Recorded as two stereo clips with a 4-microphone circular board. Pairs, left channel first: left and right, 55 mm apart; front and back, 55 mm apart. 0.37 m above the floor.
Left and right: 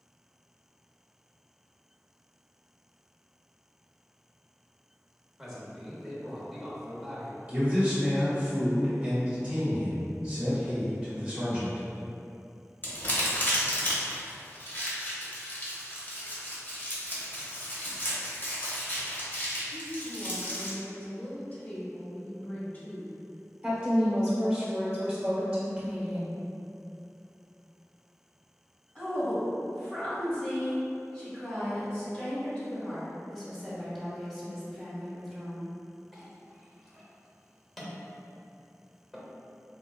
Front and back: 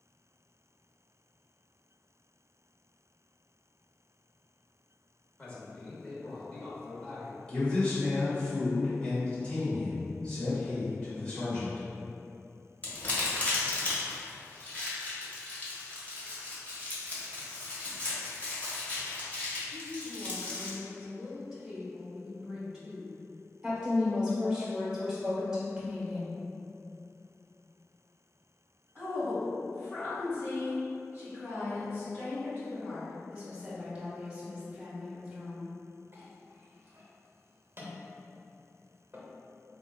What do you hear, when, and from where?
5.4 s a man speaking: 10° right, 0.8 m
7.5 s a man speaking: 45° right, 1.6 m
12.8 s crumpling: 50° left, 0.9 m
19.7 s a woman speaking: 100° left, 1.1 m
23.6 s a woman speaking: 125° right, 1.1 m
28.9 s a woman speaking: 30° left, 1.7 m
33.3 s a woman speaking: 165° right, 0.8 m
36.1 s a clink: straight behind, 0.7 m